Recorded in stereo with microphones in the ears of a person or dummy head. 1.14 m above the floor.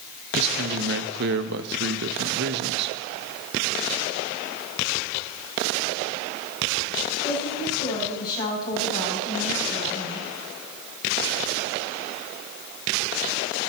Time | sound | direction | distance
0.3 | a man speaking | 65° right (ahead or behind) | 1.5 m
7.2 | a woman speaking | 25° left (ahead or behind) | 9 m